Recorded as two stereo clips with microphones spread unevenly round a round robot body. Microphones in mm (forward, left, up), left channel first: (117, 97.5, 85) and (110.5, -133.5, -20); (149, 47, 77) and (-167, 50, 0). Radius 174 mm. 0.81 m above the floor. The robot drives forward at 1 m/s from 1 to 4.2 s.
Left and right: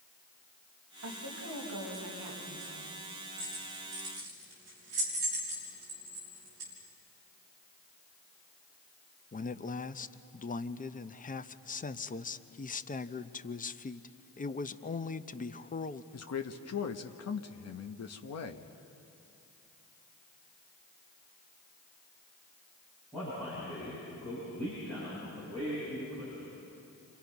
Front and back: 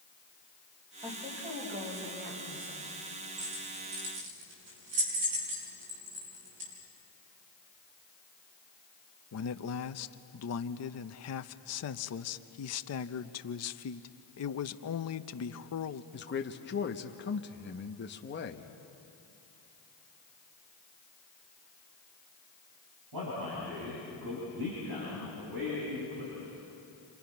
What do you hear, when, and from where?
1.0 s a woman speaking: 105° right, 5 m; by 2.9 s 125° right, 6 m
3.4 s keys jangling: 140° right, 5.5 m; by 6.7 s 145° right, 6 m
9.3 s a man speaking: 15° left, 0.8 m
16.1 s a man speaking: 60° left, 1.1 m
23.1 s a man speaking: 175° left, 8 m